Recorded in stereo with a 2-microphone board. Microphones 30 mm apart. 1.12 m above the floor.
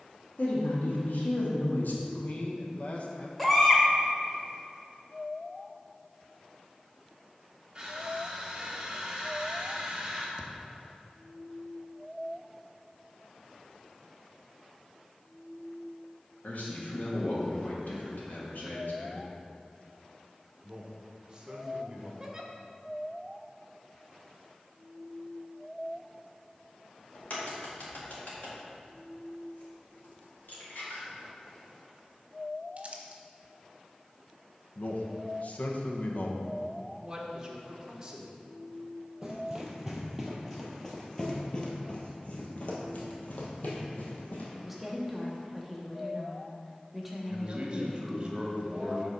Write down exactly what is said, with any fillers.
Verità difficile secondo me. Which is the queen and last F. Our C for them will welcome quite different to that which I expected. Bon, ça je ne lui vois pas. Bon, seul feu vivant. What is your perplexity? It was getting dark, but he lingered on, returning no greeting. It was easy to observe the board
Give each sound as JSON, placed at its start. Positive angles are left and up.
{"t": 0.4, "sound": "a woman speaking", "side_deg": 65, "distance_m": 2.0}
{"t": 2.0, "sound": "a man speaking", "side_deg": 45, "distance_m": 1.0}
{"t": 3.4, "sound": "a baby crying", "side_deg": 5, "distance_m": 1.1}
{"t": 7.8, "sound": "crushing", "side_deg": -20, "distance_m": 1.1}
{"t": 10.4, "sound": "a thud", "side_deg": -25, "distance_m": 0.7}
{"t": 16.4, "sound": "a man speaking", "side_deg": 70, "distance_m": 1.9}
{"t": 20.6, "sound": "a man speaking", "side_deg": -25, "distance_m": 1.2}
{"t": 22.2, "sound": "a giggle", "side_deg": -20, "distance_m": 0.8}
{"t": 27.1, "sound": "a crack", "side_deg": 65, "distance_m": 1.8}
{"t": 32.8, "sound": "crumpling", "side_deg": -45, "distance_m": 1.0}
{"t": 34.8, "sound": "a man speaking", "side_deg": 60, "distance_m": 0.9}
{"t": 37.0, "sound": "a man speaking", "side_deg": -20, "distance_m": 1.1}
{"t": 39.2, "sound": "running footsteps", "side_deg": -15, "distance_m": 1.9}
{"t": 44.5, "sound": "a woman speaking", "side_deg": -5, "distance_m": 0.7}
{"t": 47.3, "sound": "a man speaking", "side_deg": -30, "distance_m": 1.4}